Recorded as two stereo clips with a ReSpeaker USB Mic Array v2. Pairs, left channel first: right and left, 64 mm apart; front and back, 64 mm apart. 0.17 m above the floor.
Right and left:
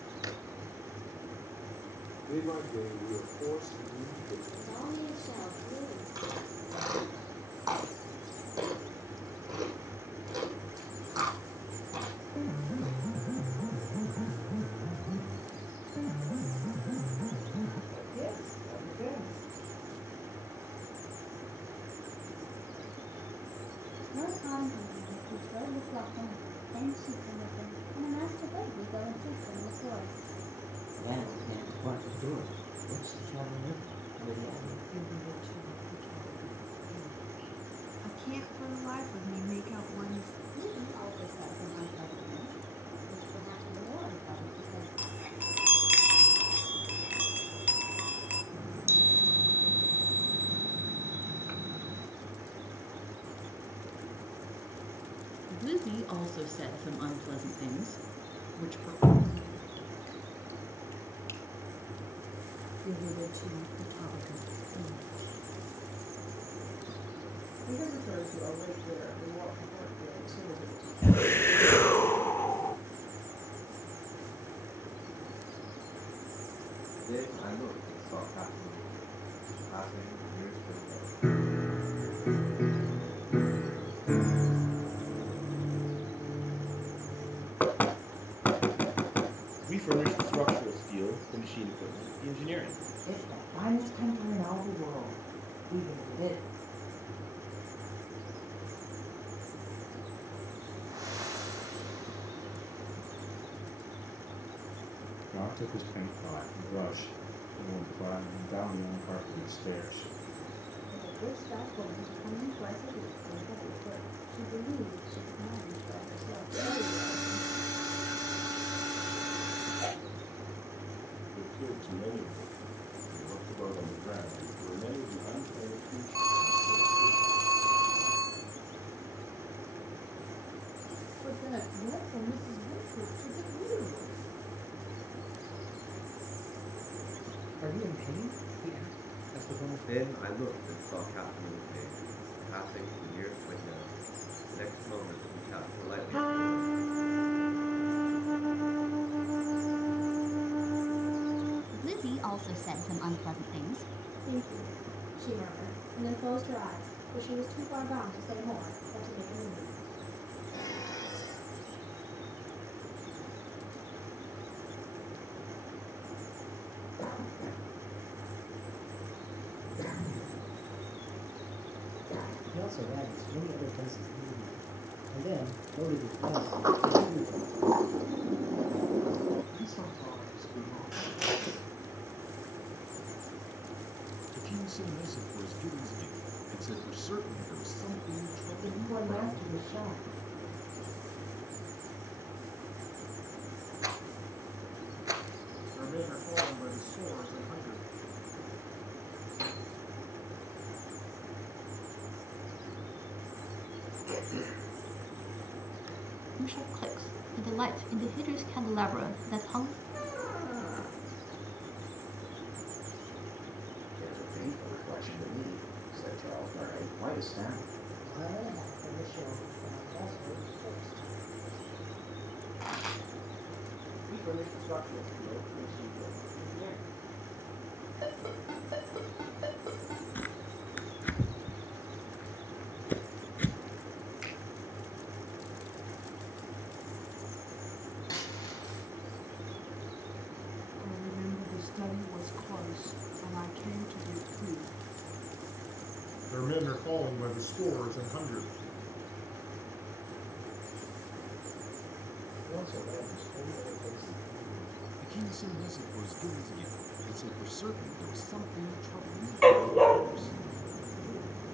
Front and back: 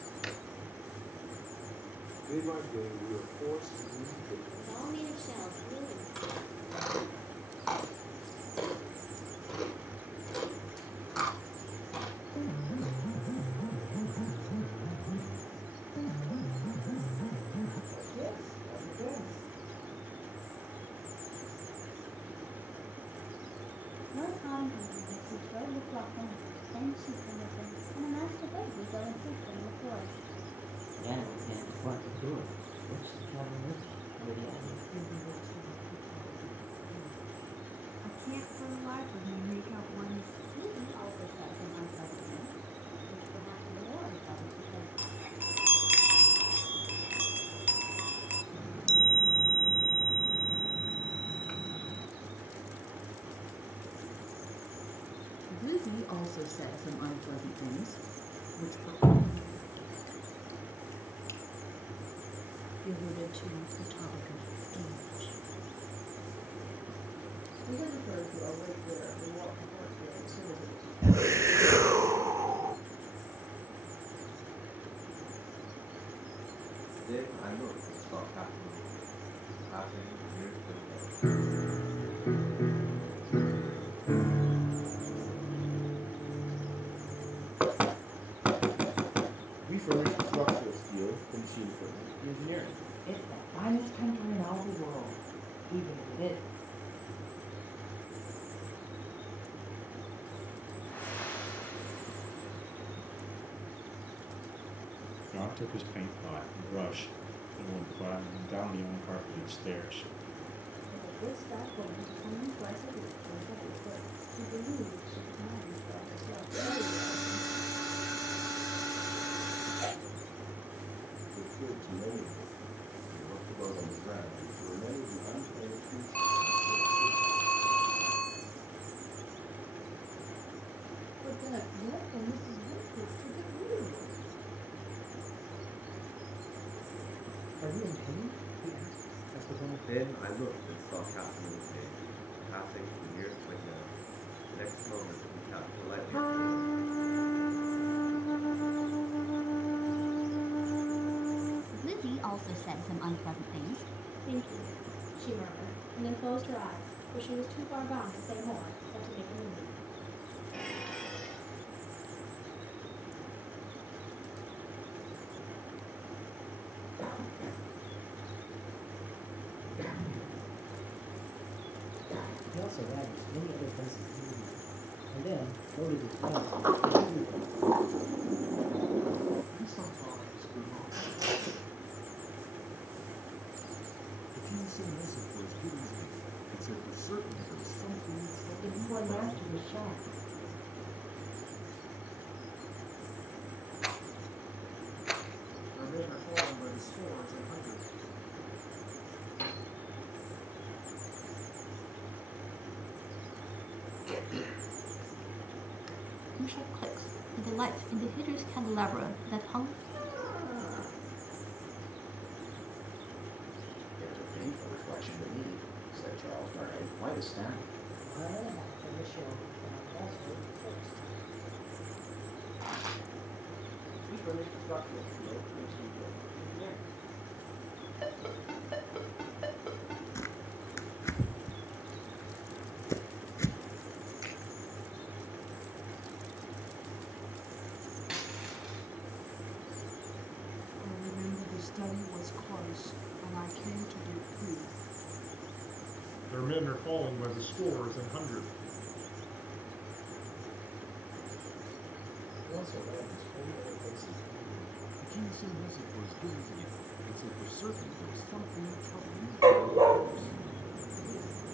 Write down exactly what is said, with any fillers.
Day by day, we are forced to use different. Allow me to tell, please. Yes, I'm the best. You're kind to me, Mister Joe McLaughlin. Thank you for nothing. And I'm asked the baby go and take them before. Yes, yes, what to do it? What's the trouble with it, Lydia? Maybe we're too much for trouble to explain. I can't for the life of me make out why Miss Phoebe also says an unpleasant thing, which perhaps Laura doesn't because... Lizzie also said some unpleasant things, which perhaps... Maybe they're too much for trouble to explain. He is referring to a lake where the water is Then I looked and saw Catherine passing the nearest window. We furnish the structural steel, the machine equipment, the engineering. It's the finest country in all the world, even if it is. John took his paint pot and brush and went down the uncarpeted stairs. With a good fat woman coming twice a week for heavy work, he believed she could manage by herself very well. It appealed to many of them. They looked about on the ground where many of the unpainted features but that dreadful Missus Winthrop said that we were worse. Are you in pain? He asked as the woman... Then I looked and saw Captain O'Day passing the nearest window. The next moment he tapped politely at the door. Lizzie also said some unpleasant things. Thank you, she murmured, and then closed her eyes, for she was too far gone to say more or to make a move. He also added many other places that he would like, and then voted it honestly to do them. Then sometimes they're not. The king said Mason for his givings again, and said for certain there was something troubling him. Poor master was shocked. Our men are falling by the scores and hundreds. Sharp clicks and the light in the hitter's candelabra that hung. There's a painful reflection to me, said Charles Darnay, quite astounding. One and a half in the showroom, and I'm also perfectly right. We furnish the structural steel, the machine equipment, the engineering. The study was close, and I came to get food. Their men are falling by the scores and hundreds. He also added many other places he would like. The king sent a message for his givings again, and said for certain there was something troubling the house.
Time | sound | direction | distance
0.2 | a drawer | 100° left | 0.7 m
2.3 | a man speaking | 105° right | 7.5 m
4.5 | a woman speaking | 80° right | 4.5 m
6.2 | chewing | 85° left | 8 m
12.3 | a piano | 5° right | 1.4 m
17.9 | a woman speaking | 175° left | 4 m
24.1 | a woman speaking | 100° left | 8.5 m
31.0 | a man speaking | 125° left | 4.5 m
34.9 | a woman speaking | 10° left | 4 m
38.0 | a woman speaking | 175° left | 1.5 m
40.5 | a woman speaking | 125° left | 4.5 m
45.0 | a chime | 140° left | 0.5 m
48.5 | a chime | 65° left | 1.1 m
55.5 | a woman speaking | 15° right | 2.5 m
59.0 | dripping | 40° right | 1.0 m
62.8 | a woman speaking | 75° left | 2.5 m
67.7 | a woman speaking | 175° right | 8.5 m
71.0 | a whoosh | 140° right | 0.7 m
77.1 | a man speaking | 115° right | 7 m
81.2 | a piano | 20° right | 0.5 m
87.6 | knocking | 130° right | 1.3 m
89.7 | a man speaking | 175° left | 3 m
93.1 | a woman speaking | 60° left | 6 m
100.8 | breathing | 65° left | 2 m
105.3 | a man speaking | 90° right | 4 m
110.9 | a woman speaking | 170° right | 8 m
116.5 | a drill | 95° left | 8 m
121.3 | a man speaking | 165° right | 6.5 m
126.2 | a phone ringing | 65° left | 3 m
131.2 | a woman speaking | 175° left | 7.5 m
137.6 | a man speaking | 150° left | 3 m
139.9 | a man speaking | 40° right | 3 m
146.1 | a trumpet | 15° left | 0.6 m
151.7 | a woman speaking | 30° right | 1.1 m
154.3 | a woman speaking | 75° left | 6 m
160.5 | dishes clattering | 75° right | 2.5 m
167.0 | a cough | 115° right | 4.5 m
172.5 | a man speaking | 50° left | 4 m
176.2 | a sliding door | 130° left | 1.0 m
179.5 | a man speaking | 115° right | 7.5 m
180.9 | scissors | 175° left | 7.5 m
184.3 | a man speaking | 5° left | 2 m
188.6 | a woman speaking | 110° left | 6 m
193.8 | a rattle | 95° left | 1.5 m
195.8 | a man speaking | 20° left | 7 m
199.4 | a piano | 55° left | 6.5 m
204.1 | throat clearing | 100° left | 2 m
206.4 | a woman speaking | 140° left | 1.7 m
209.9 | a squeak | 175° right | 1.7 m
214.0 | a man speaking | 90° left | 7 m
218.0 | a man speaking | 100° left | 8 m
222.6 | a pop | 175° left | 8.5 m
224.1 | a man speaking | 75° left | 7 m
228.0 | a ringtone | 105° left | 7.5 m
230.2 | tearing paper | 30° right | 0.9 m
234.2 | a finger snap | 170° left | 8 m
238.1 | a dropped coin | 100° right | 7 m
240.8 | a woman speaking | 80° left | 1.6 m
246.3 | a man speaking | 60° right | 2.5 m
252.5 | a man speaking | 155° left | 7.5 m
255.0 | a man speaking | 10° right | 1.1 m
259.4 | a dog barking | 170° right | 1.5 m